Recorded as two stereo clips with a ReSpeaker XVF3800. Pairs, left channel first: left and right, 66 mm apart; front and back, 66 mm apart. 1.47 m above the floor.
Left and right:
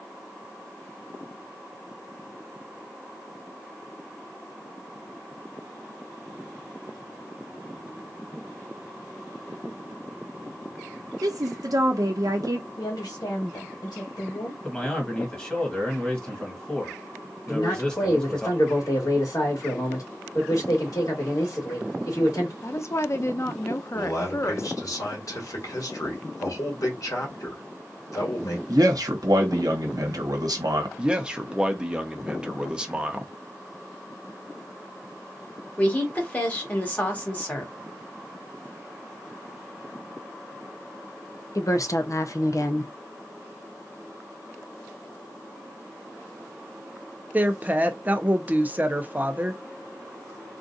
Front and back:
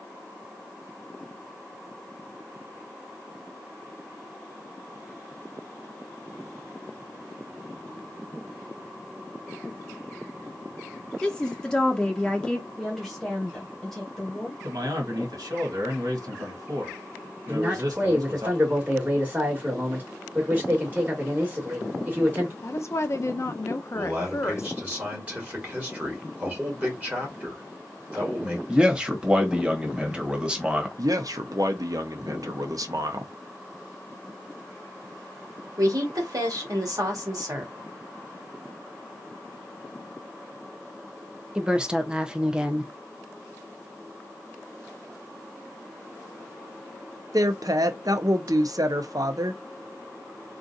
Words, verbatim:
This is the doll baby I gave. We understand them and take their warmth. Put my arm beneath his shoulder and raised him from the floor. No Do not play with the thunderbolt they have laid aside for a moment, but which they can take up again instantly if you attempt. That is why they did not know her we'll at first. We'll add a page to scientific history, a whole big chapter. That will make... Yes, replied the young inventor with a smile. Yes, replied the young inventor with a smile. Reheat the fish in the sauce and serve. He burst out laughing again. There, pet, that will do, said her father.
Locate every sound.
11.2 s a woman speaking: 80° right, 0.7 m
12.8 s a woman speaking: 85° left, 1.2 m
14.6 s a man speaking: 165° left, 1.7 m
17.5 s a man speaking: 120° left, 2 m
22.6 s a woman speaking: 45° left, 0.5 m
23.9 s a man speaking: 115° left, 2 m
28.7 s a man speaking: 105° right, 1.3 m
31.0 s a man speaking: 165° right, 0.7 m
35.8 s a woman speaking: 155° left, 1.5 m
41.5 s a woman speaking: 105° left, 0.5 m
47.3 s a woman speaking: 155° right, 0.6 m